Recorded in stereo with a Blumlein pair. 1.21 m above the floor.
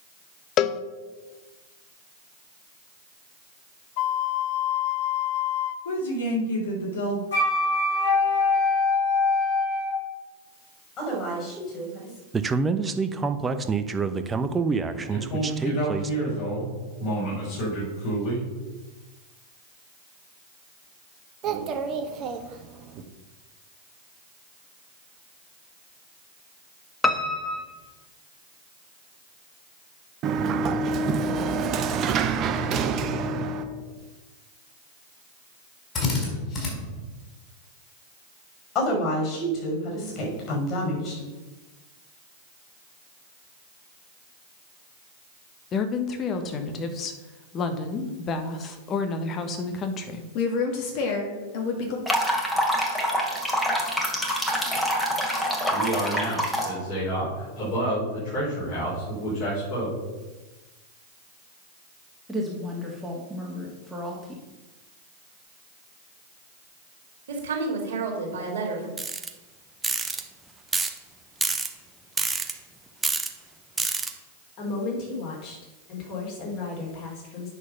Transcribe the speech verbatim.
What is a Yankee the Doodle? Otherwise, she took us. The tremendously complex nature of the chemical reactions which take place here, though, Mona asserted coolly. The dirty thing. Otherwise, she too had escaped undamaged. There have been three alternatives: London, Bath, or another house in the country. We have room to spare and would be glad. We are now, said Zadok, above the treasure house of which I spoke. It is wonderful, murmured Ferralti. His coming was heralded by a letter. A moment he watched, and horse and rider passed from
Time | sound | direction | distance
0.6 | a cowbell | 35° left | 0.6 m
4.0 | a flute | 45° left | 0.6 m
5.8 | a woman speaking | 65° left | 3 m
7.3 | a flute | 60° left | 5 m
11.0 | a woman speaking | 35° left | 5.5 m
12.3 | a man speaking | 15° right | 0.8 m
15.1 | a man speaking | 50° left | 5.5 m
21.4 | a child speaking | 30° right | 1.4 m
27.0 | a piano | 15° left | 1.3 m
30.2 | a sliding door | 30° right | 0.8 m
36.0 | a drill | 30° left | 4.5 m
38.8 | a woman speaking | 35° left | 5.5 m
45.7 | a woman speaking | 30° left | 1.4 m
50.4 | a woman speaking | 45° left | 2.5 m
52.1 | dripping | 10° left | 2 m
55.7 | a man speaking | 45° left | 5 m
62.3 | a woman speaking | straight ahead | 2 m
67.3 | a woman speaking | 60° right | 2.5 m
69.0 | a rattle | 10° right | 0.9 m
74.6 | a woman speaking | 40° left | 4 m